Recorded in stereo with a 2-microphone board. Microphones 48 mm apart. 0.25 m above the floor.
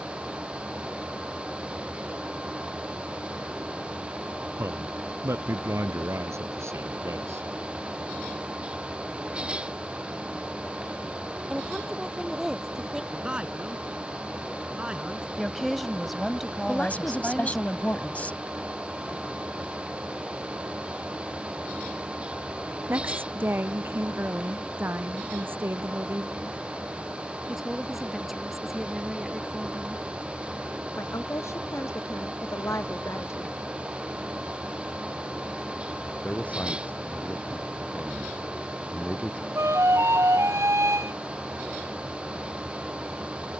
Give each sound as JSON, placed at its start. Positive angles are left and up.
{"t": 4.6, "sound": "a man speaking", "side_deg": -65}
{"t": 11.5, "sound": "a woman speaking", "side_deg": -10}
{"t": 13.1, "sound": "a man speaking", "side_deg": -20}
{"t": 15.4, "sound": "a woman speaking", "side_deg": 0}
{"t": 16.7, "sound": "a woman speaking", "side_deg": 30}
{"t": 22.9, "sound": "a woman speaking", "side_deg": -45}
{"t": 27.5, "sound": "a woman speaking", "side_deg": -5}
{"t": 31.0, "sound": "a woman speaking", "side_deg": 75}
{"t": 36.2, "sound": "a man speaking", "side_deg": 30}
{"t": 39.5, "sound": "a flute", "side_deg": -75}